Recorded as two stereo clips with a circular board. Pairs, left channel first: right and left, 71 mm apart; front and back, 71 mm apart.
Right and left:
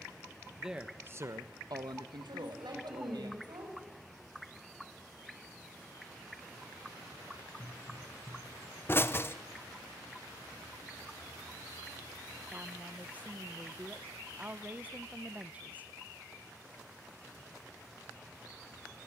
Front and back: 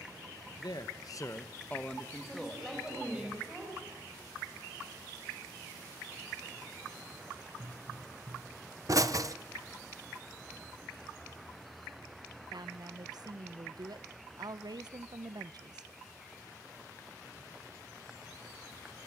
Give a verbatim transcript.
There, sir, all under control. Family members singing will do it. I'll raise them from the benches.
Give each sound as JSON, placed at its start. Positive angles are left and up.
{"t": 0.6, "sound": "a man speaking", "azimuth_deg": 5, "distance_m": 1.4}
{"t": 2.3, "sound": "a woman speaking", "azimuth_deg": 90, "distance_m": 5.5}
{"t": 7.6, "sound": "a pop", "azimuth_deg": -145, "distance_m": 0.9}
{"t": 12.5, "sound": "a woman speaking", "azimuth_deg": 160, "distance_m": 0.7}